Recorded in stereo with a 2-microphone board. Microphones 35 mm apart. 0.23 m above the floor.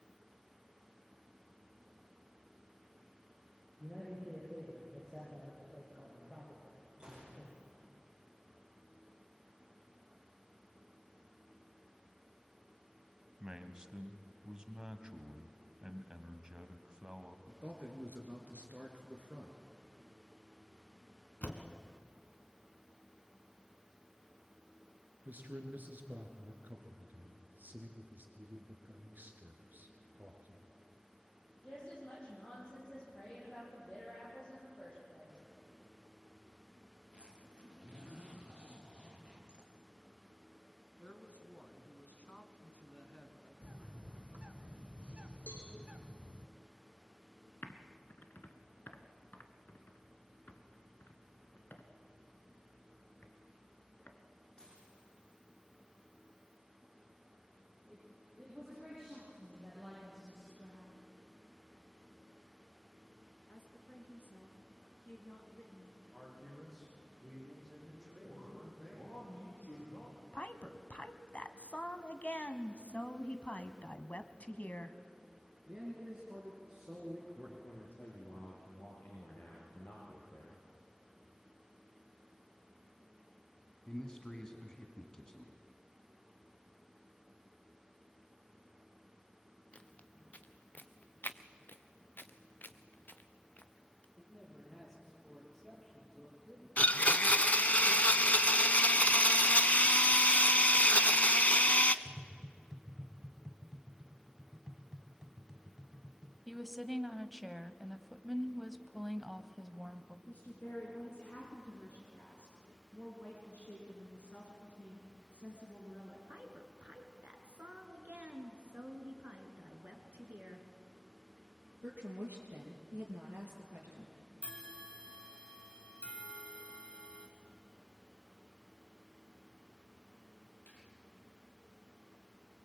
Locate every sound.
3.8 s a man speaking: 10° left (ahead or behind), 5.5 m
7.0 s a gunshot: 25° right (ahead or behind), 7.5 m
13.4 s a man speaking: 25° right (ahead or behind), 1.7 m
17.5 s a man speaking: 45° right (ahead or behind), 3.5 m
21.4 s a door slam: 55° left (ahead or behind), 2 m
25.2 s a man speaking: 60° right (ahead or behind), 3 m
31.6 s a woman speaking: 30° left (ahead or behind), 9.5 m
37.0 s a zipper: 35° right (ahead or behind), 4 m
41.0 s a man speaking: 50° left (ahead or behind), 2.5 m
43.6 s a bird: 40° right (ahead or behind), 1.3 m
45.5 s a cowbell: 80° left, 6 m
47.6 s typing on a keyboard: 65° left (ahead or behind), 1.9 m
54.6 s dishes clattering: 25° left (ahead or behind), 8 m
57.9 s a woman speaking: 5° left (ahead or behind), 6.5 m
63.5 s a woman speaking: 70° left (ahead or behind), 3 m
66.1 s a man speaking: centre (ahead or behind), 9 m
68.2 s a man speaking: 80° left, 8 m
70.3 s a woman speaking: 45° left (ahead or behind), 1.4 m
75.7 s a man speaking: 15° right (ahead or behind), 3 m
77.5 s a man speaking: 75° left (ahead or behind), 4.5 m
83.9 s a man speaking: 20° left (ahead or behind), 2 m
89.7 s footsteps: 40° left (ahead or behind), 1.6 m; by 94.1 s 45° left (ahead or behind), 1.8 m
94.2 s a man speaking: 10° left (ahead or behind), 6.5 m
96.8 s a blender: 45° left (ahead or behind), 0.6 m
102.0 s tapping: 20° right (ahead or behind), 1.9 m
106.5 s a woman speaking: centre (ahead or behind), 1.0 m
110.3 s a woman speaking: 65° left (ahead or behind), 3.5 m
116.3 s a woman speaking: 50° right (ahead or behind), 3 m
121.8 s a woman speaking: 75° right (ahead or behind), 4 m
124.4 s a bell: 30° left (ahead or behind), 2.5 m
130.7 s a snare drum: 65° left (ahead or behind), 6.5 m